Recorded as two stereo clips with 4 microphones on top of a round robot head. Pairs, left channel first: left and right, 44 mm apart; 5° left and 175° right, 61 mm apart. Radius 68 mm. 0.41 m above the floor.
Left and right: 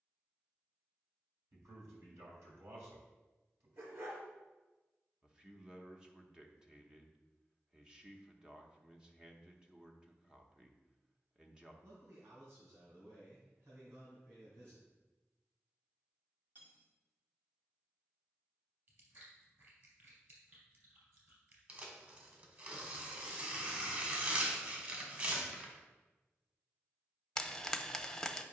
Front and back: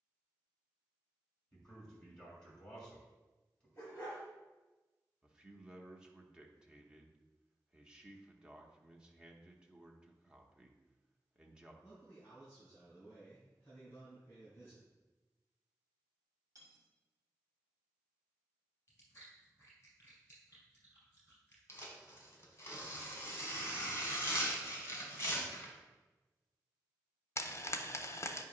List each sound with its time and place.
1.5 s a man speaking: 75° right, 3 m
3.8 s a dog barking: 65° right, 2 m
5.2 s a man speaking: 125° right, 0.9 m
11.8 s a man speaking: 50° right, 3.5 m
16.6 s cutlery clinking: 140° right, 1.7 m
18.9 s chewing: 55° right, 2.5 m
21.7 s tearing paper: 40° right, 1.9 m
27.4 s frying: 15° left, 0.7 m